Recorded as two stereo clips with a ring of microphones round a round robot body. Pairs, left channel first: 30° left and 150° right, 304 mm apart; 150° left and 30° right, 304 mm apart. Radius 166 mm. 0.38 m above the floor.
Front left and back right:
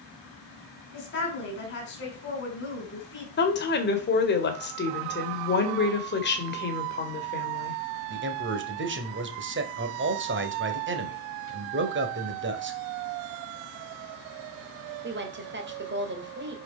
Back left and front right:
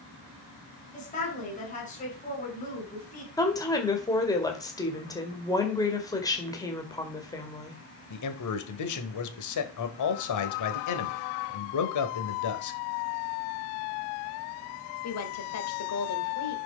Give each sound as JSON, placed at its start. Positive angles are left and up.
{"t": 0.9, "sound": "a woman speaking", "azimuth_deg": 85, "distance_m": 4.5}
{"t": 3.4, "sound": "a woman speaking", "azimuth_deg": 75, "distance_m": 2.0}
{"t": 8.1, "sound": "a man speaking", "azimuth_deg": 160, "distance_m": 1.6}
{"t": 15.0, "sound": "a woman speaking", "azimuth_deg": 165, "distance_m": 2.0}